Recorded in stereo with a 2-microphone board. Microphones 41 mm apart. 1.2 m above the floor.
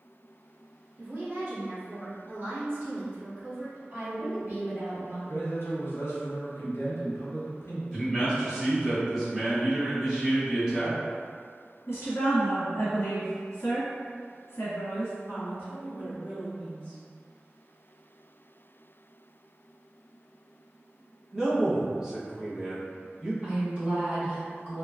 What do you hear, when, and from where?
1.0 s a woman speaking: 50° right (ahead or behind), 1.3 m
3.9 s a woman speaking: 65° right (ahead or behind), 1.1 m
5.3 s a man speaking: 70° left (ahead or behind), 0.9 m
7.9 s a man speaking: 5° right (ahead or behind), 1.5 m
11.9 s a woman speaking: 80° left, 1.0 m
15.2 s a woman speaking: 40° right (ahead or behind), 1.7 m
21.3 s a man speaking: 15° right (ahead or behind), 0.7 m
23.4 s a woman speaking: 35° right (ahead or behind), 1.3 m